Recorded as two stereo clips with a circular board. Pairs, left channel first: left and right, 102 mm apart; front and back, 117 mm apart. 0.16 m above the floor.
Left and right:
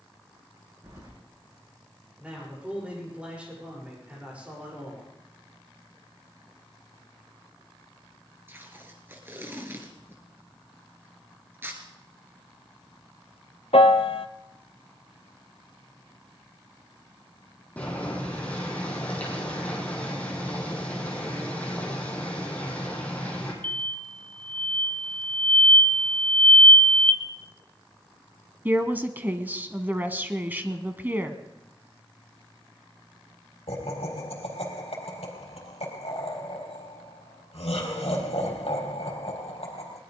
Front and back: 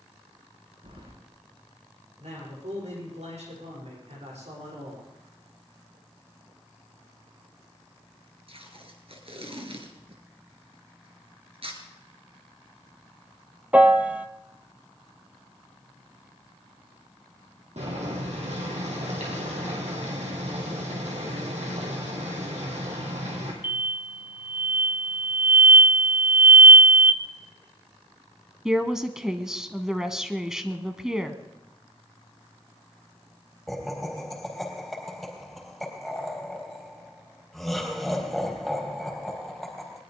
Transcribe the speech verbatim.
Now the full meaning flashed upon me, and I saw it all. Here was a case of the restoration of a peer.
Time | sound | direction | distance
0.8 | keys jangling | 150° right | 6 m
2.2 | a man speaking | 170° right | 9 m
8.5 | tape being pulled | 155° right | 2.5 m
13.7 | a piano | 105° left | 0.8 m
17.8 | boiling | 165° left | 4 m
23.6 | an explosion | 140° left | 0.8 m
28.6 | a woman speaking | 105° right | 1.1 m
33.7 | laughter | 90° left | 4 m